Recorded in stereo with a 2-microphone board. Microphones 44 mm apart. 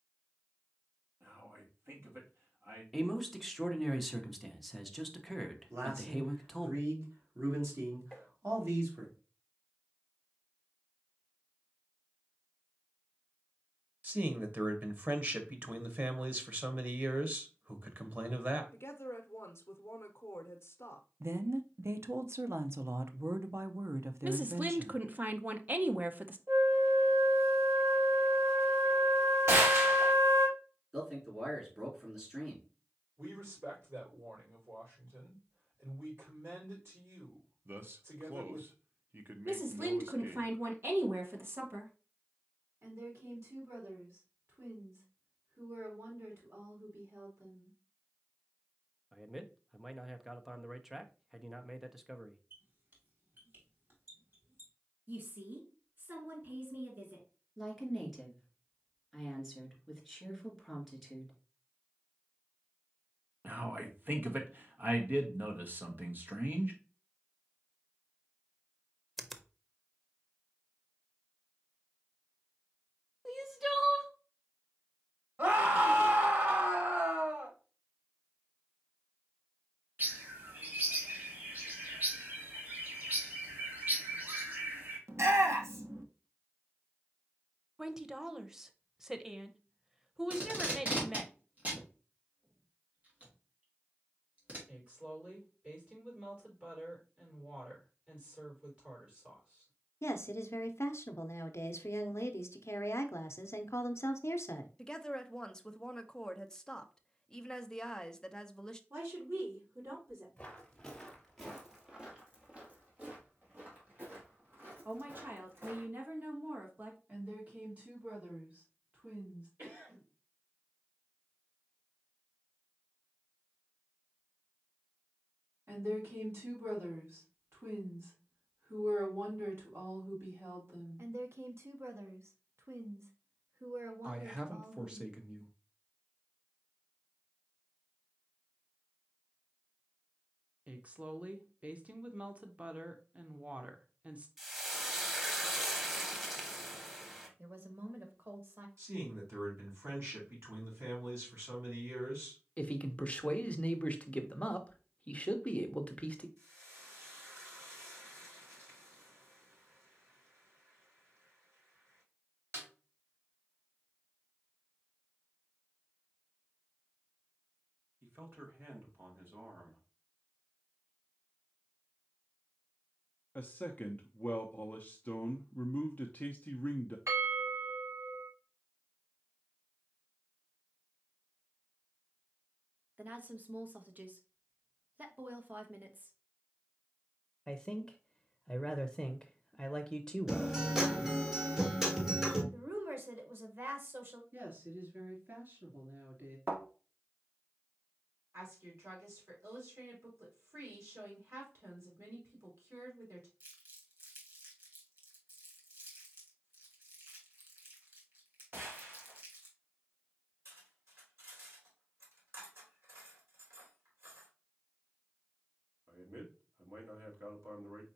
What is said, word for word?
Now I think of it, I... A most extraordinary circumstance has just occurred at the Hawick toll. Grieg, Rubenstein, all these were... Seeing that there had been friendship between the families for so many years, who could complain of that? Together at once with one accord had stopped. Then they told Sir Lancelot word by word of their Missus adventure. Lynde couldn't find one anywhere for the... They'll think the wires broke from the stream. We respect that warning of Washington, and we commend it to you. Thus, together close, with... you could make Missus no Lynde couldn't find one anywhere for the supper. And there came two brothers, twins, who were a wonder to all who beheld them. I admit, I might not have got upon the right track had you not made that discovery. You see, someone pays me a visit. Like a native, I answered with cheerful promptitude. Now I think of it, I did notice something strange. Twenty dollars, said Anne, who was never meant to met. Bake slowly, basting with melted butter and water, and serve with tartar sauce. Yes, it is very fashionable nowadays for young ladies to carry eyeglasses and call themselves nearsighted. Together at once with one accord had stopped, even as the eyes that has volition. Why should we, who don't possess? Oh, my child, may you never know more of black... And there came two brothers, twins. And there came two brothers, twins, who were a wonder to all who beheld them. And there came two brothers, twins, who were a wonder I haven't to all forsaken who... you. Bake slowly, basting with melted butter and water, and... There was a moment of cold silence. Seeing that there had been friendship between the families for so many years. If he can persuade his neighbors to give them up, he should be able to piece together. He felt her hand upon his arm. A second well-polished stone removed a tasty ring dust. Then add some small sausages. Let boil five minutes. I think, I rather think, I like you too well. The rumor said it was a vast social... Yes, it is very fashionable nowadays. Ask your druggist for illustrated booklet free showing halftones of many people cured with their... T I admit, I might not have got upon the right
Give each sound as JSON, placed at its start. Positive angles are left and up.
{"t": 1.2, "sound": "a man speaking", "side_deg": -70, "distance_m": 2.5}
{"t": 2.9, "sound": "a man speaking", "side_deg": -5, "distance_m": 0.9}
{"t": 5.7, "sound": "a man speaking", "side_deg": -80, "distance_m": 2.0}
{"t": 8.1, "sound": "tapping", "side_deg": -5, "distance_m": 1.5}
{"t": 14.0, "sound": "a man speaking", "side_deg": -40, "distance_m": 1.0}
{"t": 18.7, "sound": "a woman speaking", "side_deg": 70, "distance_m": 0.7}
{"t": 21.2, "sound": "a woman speaking", "side_deg": -70, "distance_m": 0.6}
{"t": 24.2, "sound": "a woman speaking", "side_deg": -40, "distance_m": 0.6}
{"t": 26.5, "sound": "a flute", "side_deg": -70, "distance_m": 2.0}
{"t": 29.5, "sound": "a gunshot", "side_deg": -70, "distance_m": 2.0}
{"t": 30.9, "sound": "a man speaking", "side_deg": -15, "distance_m": 3.0}
{"t": 33.2, "sound": "a man speaking", "side_deg": -70, "distance_m": 4.0}
{"t": 37.6, "sound": "a man speaking", "side_deg": -55, "distance_m": 0.8}
{"t": 39.5, "sound": "a woman speaking", "side_deg": -60, "distance_m": 1.2}
{"t": 42.8, "sound": "a woman speaking", "side_deg": -80, "distance_m": 2.5}
{"t": 49.1, "sound": "a man speaking", "side_deg": -5, "distance_m": 0.7}
{"t": 52.5, "sound": "a squeak", "side_deg": -60, "distance_m": 2.5}
{"t": 55.1, "sound": "a woman speaking", "side_deg": -50, "distance_m": 2.0}
{"t": 57.6, "sound": "a woman speaking", "side_deg": -10, "distance_m": 2.5}
{"t": 63.4, "sound": "a man speaking", "side_deg": -45, "distance_m": 1.2}
{"t": 69.2, "sound": "a finger snap", "side_deg": 5, "distance_m": 0.5}
{"t": 73.2, "sound": "crying", "side_deg": -10, "distance_m": 0.7}
{"t": 75.4, "sound": "a scream", "side_deg": -55, "distance_m": 1.5}
{"t": 80.0, "sound": "a bird", "side_deg": -50, "distance_m": 2.5}
{"t": 85.1, "sound": "a shout", "side_deg": -80, "distance_m": 1.2}
{"t": 87.8, "sound": "a woman speaking", "side_deg": -5, "distance_m": 0.7}
{"t": 90.3, "sound": "tape being pulled", "side_deg": -40, "distance_m": 1.9}
{"t": 94.7, "sound": "a woman speaking", "side_deg": -35, "distance_m": 3.0}
{"t": 100.0, "sound": "a woman speaking", "side_deg": 80, "distance_m": 0.6}
{"t": 104.8, "sound": "a woman speaking", "side_deg": 15, "distance_m": 0.5}
{"t": 108.9, "sound": "a woman speaking", "side_deg": -75, "distance_m": 3.5}
{"t": 110.4, "sound": "footsteps", "side_deg": 15, "distance_m": 1.4}
{"t": 114.8, "sound": "a woman speaking", "side_deg": -50, "distance_m": 1.7}
{"t": 117.1, "sound": "a woman speaking", "side_deg": -35, "distance_m": 2.5}
{"t": 119.6, "sound": "a cough", "side_deg": -65, "distance_m": 4.0}
{"t": 125.7, "sound": "a woman speaking", "side_deg": -70, "distance_m": 3.0}
{"t": 131.0, "sound": "a woman speaking", "side_deg": -75, "distance_m": 1.0}
{"t": 134.0, "sound": "a man speaking", "side_deg": -20, "distance_m": 1.0}
{"t": 140.7, "sound": "a woman speaking", "side_deg": -25, "distance_m": 0.6}
{"t": 144.4, "sound": "frying", "side_deg": -10, "distance_m": 1.1}
{"t": 147.4, "sound": "a woman speaking", "side_deg": -50, "distance_m": 1.2}
{"t": 148.8, "sound": "a man speaking", "side_deg": -80, "distance_m": 3.5}
{"t": 152.6, "sound": "a man speaking", "side_deg": 25, "distance_m": 0.8}
{"t": 156.4, "sound": "frying", "side_deg": -60, "distance_m": 4.0}
{"t": 162.5, "sound": "a snare drum", "side_deg": -70, "distance_m": 2.5}
{"t": 168.0, "sound": "a man speaking", "side_deg": -55, "distance_m": 1.9}
{"t": 173.3, "sound": "a man speaking", "side_deg": 35, "distance_m": 0.5}
{"t": 177.1, "sound": "a bell", "side_deg": -75, "distance_m": 2.0}
{"t": 183.0, "sound": "a woman speaking", "side_deg": -40, "distance_m": 1.0}
{"t": 187.5, "sound": "a man speaking", "side_deg": 15, "distance_m": 0.5}
{"t": 190.3, "sound": "a guitar", "side_deg": -15, "distance_m": 3.5}
{"t": 192.5, "sound": "a woman speaking", "side_deg": -50, "distance_m": 1.1}
{"t": 194.3, "sound": "a woman speaking", "side_deg": -50, "distance_m": 2.5}
{"t": 196.5, "sound": "a thud", "side_deg": -45, "distance_m": 1.7}
{"t": 198.3, "sound": "a woman speaking", "side_deg": -80, "distance_m": 3.0}
{"t": 203.4, "sound": "crumpling", "side_deg": -55, "distance_m": 2.0}
{"t": 208.5, "sound": "a gunshot", "side_deg": -65, "distance_m": 1.2}
{"t": 210.4, "sound": "cutlery clinking", "side_deg": -75, "distance_m": 3.0}
{"t": 215.9, "sound": "a man speaking", "side_deg": -85, "distance_m": 1.9}